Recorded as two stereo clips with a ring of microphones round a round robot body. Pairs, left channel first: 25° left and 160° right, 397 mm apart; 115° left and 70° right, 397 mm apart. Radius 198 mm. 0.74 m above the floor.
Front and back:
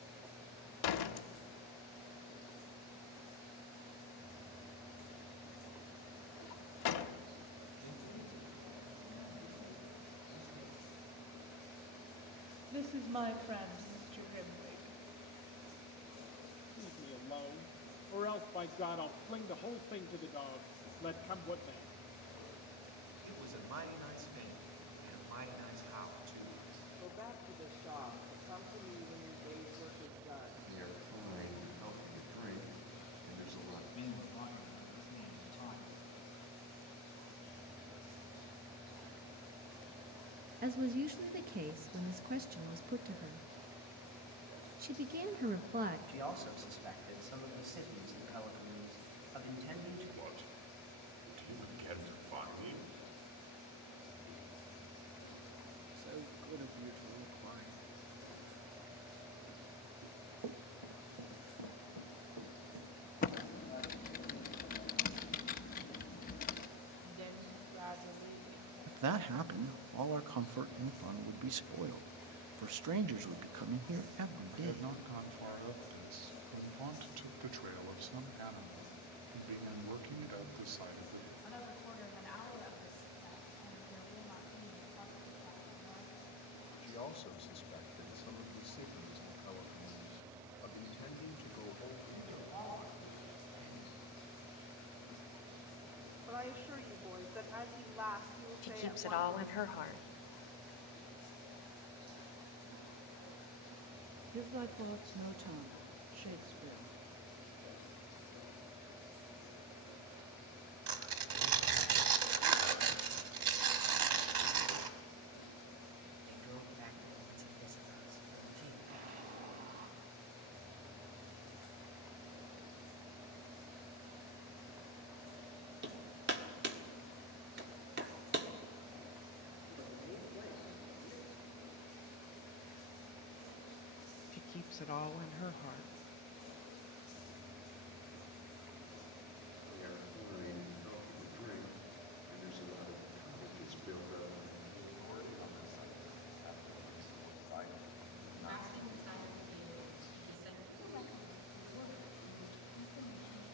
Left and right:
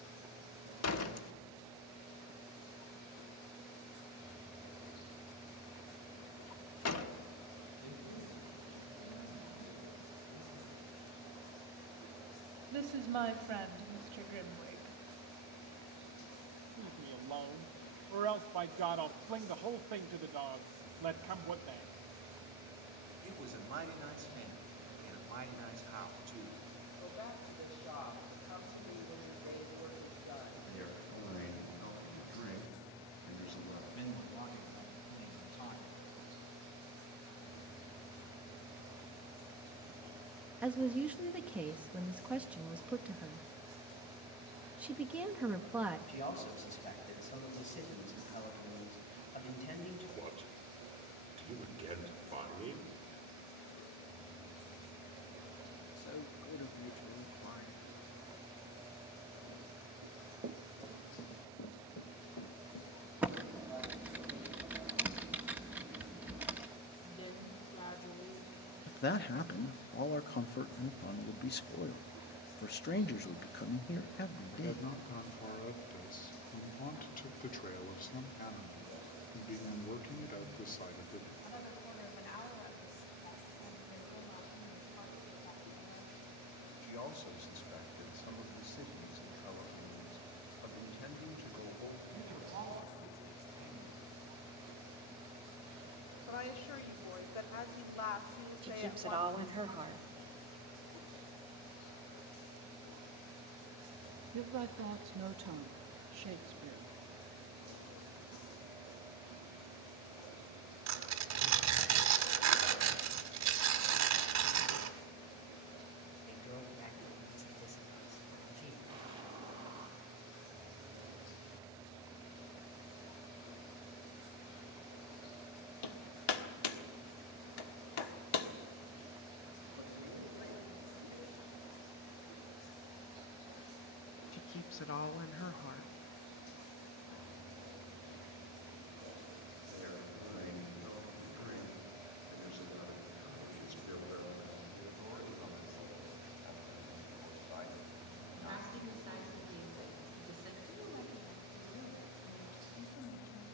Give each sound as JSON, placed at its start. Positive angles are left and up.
{"t": 0.8, "sound": "a door slam", "azimuth_deg": 60, "distance_m": 1.1}
{"t": 7.8, "sound": "a man speaking", "azimuth_deg": 160, "distance_m": 9.0}
{"t": 12.7, "sound": "a woman speaking", "azimuth_deg": -85, "distance_m": 1.2}
{"t": 16.8, "sound": "a man speaking", "azimuth_deg": -50, "distance_m": 0.6}
{"t": 23.2, "sound": "a man speaking", "azimuth_deg": -115, "distance_m": 2.5}
{"t": 27.0, "sound": "a woman speaking", "azimuth_deg": 120, "distance_m": 2.0}
{"t": 30.6, "sound": "a man speaking", "azimuth_deg": 175, "distance_m": 5.0}
{"t": 34.0, "sound": "a man speaking", "azimuth_deg": 100, "distance_m": 5.5}
{"t": 40.6, "sound": "a woman speaking", "azimuth_deg": -150, "distance_m": 0.8}
{"t": 46.1, "sound": "a man speaking", "azimuth_deg": -175, "distance_m": 4.5}
{"t": 50.2, "sound": "a man speaking", "azimuth_deg": -145, "distance_m": 3.0}
{"t": 56.0, "sound": "a man speaking", "azimuth_deg": 155, "distance_m": 0.8}
{"t": 60.0, "sound": "running footsteps", "azimuth_deg": -105, "distance_m": 1.2}
{"t": 63.2, "sound": "typing on a keyboard", "azimuth_deg": 10, "distance_m": 0.9}
{"t": 67.0, "sound": "a woman speaking", "azimuth_deg": -170, "distance_m": 2.0}
{"t": 68.9, "sound": "a man speaking", "azimuth_deg": 170, "distance_m": 0.7}
{"t": 74.5, "sound": "a man speaking", "azimuth_deg": 180, "distance_m": 1.6}
{"t": 81.4, "sound": "a woman speaking", "azimuth_deg": 110, "distance_m": 5.5}
{"t": 86.8, "sound": "a man speaking", "azimuth_deg": 100, "distance_m": 2.5}
{"t": 92.1, "sound": "a man speaking", "azimuth_deg": -135, "distance_m": 7.5}
{"t": 96.3, "sound": "a woman speaking", "azimuth_deg": 115, "distance_m": 1.6}
{"t": 98.6, "sound": "a woman speaking", "azimuth_deg": 10, "distance_m": 1.1}
{"t": 104.3, "sound": "a woman speaking", "azimuth_deg": -110, "distance_m": 0.7}
{"t": 110.9, "sound": "tearing paper", "azimuth_deg": -120, "distance_m": 1.6}
{"t": 116.3, "sound": "a man speaking", "azimuth_deg": -175, "distance_m": 3.5}
{"t": 118.9, "sound": "an explosion", "azimuth_deg": -145, "distance_m": 4.0}
{"t": 125.8, "sound": "hammering", "azimuth_deg": 140, "distance_m": 1.6}
{"t": 129.8, "sound": "a man speaking", "azimuth_deg": 120, "distance_m": 7.5}
{"t": 134.3, "sound": "a woman speaking", "azimuth_deg": 80, "distance_m": 0.7}
{"t": 139.7, "sound": "a man speaking", "azimuth_deg": 125, "distance_m": 9.5}
{"t": 144.7, "sound": "a man speaking", "azimuth_deg": 70, "distance_m": 4.0}
{"t": 148.5, "sound": "a woman speaking", "azimuth_deg": -145, "distance_m": 8.0}
{"t": 150.7, "sound": "a woman speaking", "azimuth_deg": 80, "distance_m": 3.5}